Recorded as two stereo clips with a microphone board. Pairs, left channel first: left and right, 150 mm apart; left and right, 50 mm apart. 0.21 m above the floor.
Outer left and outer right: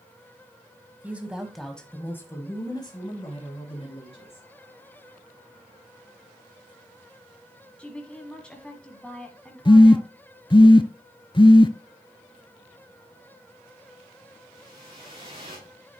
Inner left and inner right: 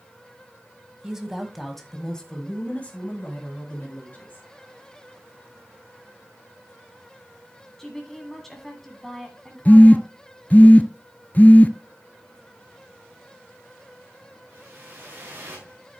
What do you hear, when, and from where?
1.0 s a woman speaking: 10° right (ahead or behind), 1.6 m; by 4.5 s 40° left (ahead or behind), 2.5 m
7.8 s a woman speaking: 10° left (ahead or behind), 1.5 m
9.7 s a phone buzzing: 30° left (ahead or behind), 0.5 m
14.5 s a whoosh: 35° right (ahead or behind), 4 m